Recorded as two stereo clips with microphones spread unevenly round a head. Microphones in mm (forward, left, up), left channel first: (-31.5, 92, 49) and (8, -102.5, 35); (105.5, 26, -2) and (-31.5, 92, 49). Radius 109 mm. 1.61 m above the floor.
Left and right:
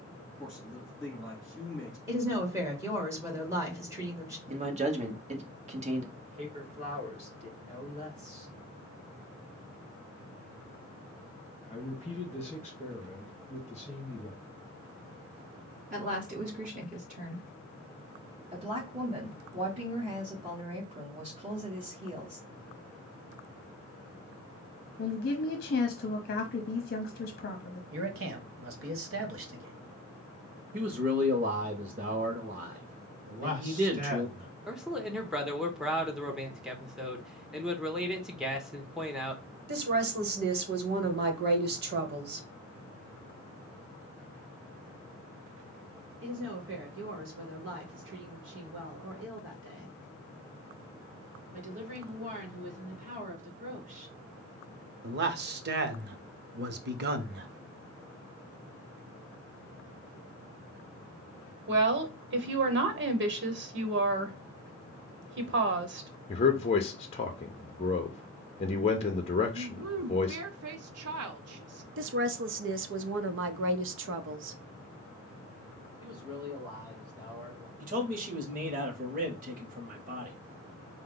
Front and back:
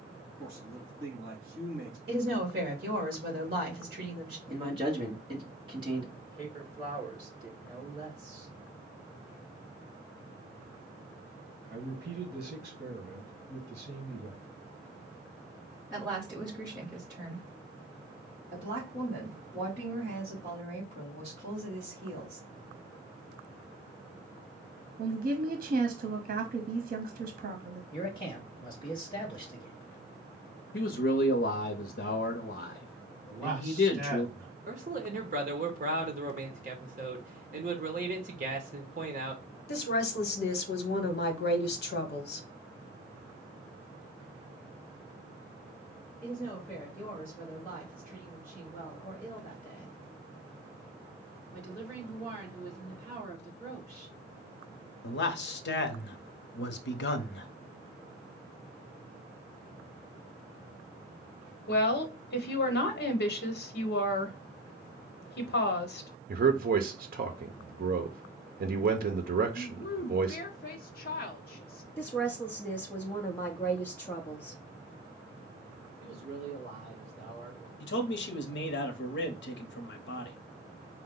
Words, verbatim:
Of course, living life humate. It is no affair of yours whether life is treating them. In my judgment, it contained paper flowers, did no less. I repeated this experiment with the same effect. At last it was Grushenka's turn. A black woman, wiping her hands upon her apron, was close at his heels. Will you give me a chance to look after these youngsters properly? You're at camp. Must be established again. He was really alive as thou art alive. Alas, he did, true. Ursula and her brother were proud of the romantic episode and would relate it to guests and point out, this restlessness was one of my greatest troubles. It is no affair of yours whether life is treating the machine well or ill that day. By delivering Huarn, who is in the power of the Grosh. The last stand was begun. Well, if you are not ambitious, you are... He paused. He heard voices talking in the grove, and he went in the direction of the voice. Fair-faced child. This restlessness was one of my greatest troubles. He was really alive as thou art. He told me she was made out of a rib taken from my body.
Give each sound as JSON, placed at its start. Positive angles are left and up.
{"t": 0.4, "sound": "a man speaking", "azimuth_deg": -165, "distance_m": 2.5}
{"t": 2.1, "sound": "a woman speaking", "azimuth_deg": -155, "distance_m": 1.8}
{"t": 4.5, "sound": "a man speaking", "azimuth_deg": -135, "distance_m": 1.1}
{"t": 6.2, "sound": "a woman speaking", "azimuth_deg": -140, "distance_m": 1.9}
{"t": 11.7, "sound": "a man speaking", "azimuth_deg": -175, "distance_m": 1.4}
{"t": 15.9, "sound": "a woman speaking", "azimuth_deg": -135, "distance_m": 2.5}
{"t": 18.5, "sound": "a woman speaking", "azimuth_deg": -140, "distance_m": 3.5}
{"t": 25.0, "sound": "a woman speaking", "azimuth_deg": 145, "distance_m": 0.7}
{"t": 27.9, "sound": "a man speaking", "azimuth_deg": -100, "distance_m": 1.2}
{"t": 30.7, "sound": "a man speaking", "azimuth_deg": -25, "distance_m": 0.7}
{"t": 33.3, "sound": "a man speaking", "azimuth_deg": -130, "distance_m": 1.9}
{"t": 34.7, "sound": "a man speaking", "azimuth_deg": -165, "distance_m": 0.9}
{"t": 39.7, "sound": "a woman speaking", "azimuth_deg": -35, "distance_m": 1.0}
{"t": 46.2, "sound": "a woman speaking", "azimuth_deg": -110, "distance_m": 1.1}
{"t": 51.5, "sound": "a woman speaking", "azimuth_deg": -135, "distance_m": 1.7}
{"t": 55.0, "sound": "a man speaking", "azimuth_deg": -35, "distance_m": 0.8}
{"t": 61.7, "sound": "a woman speaking", "azimuth_deg": -40, "distance_m": 1.0}
{"t": 66.3, "sound": "a man speaking", "azimuth_deg": 160, "distance_m": 0.6}
{"t": 69.5, "sound": "a woman speaking", "azimuth_deg": -70, "distance_m": 0.7}
{"t": 72.0, "sound": "a woman speaking", "azimuth_deg": -105, "distance_m": 0.7}
{"t": 76.0, "sound": "a man speaking", "azimuth_deg": -160, "distance_m": 2.5}
{"t": 77.8, "sound": "a man speaking", "azimuth_deg": -25, "distance_m": 0.8}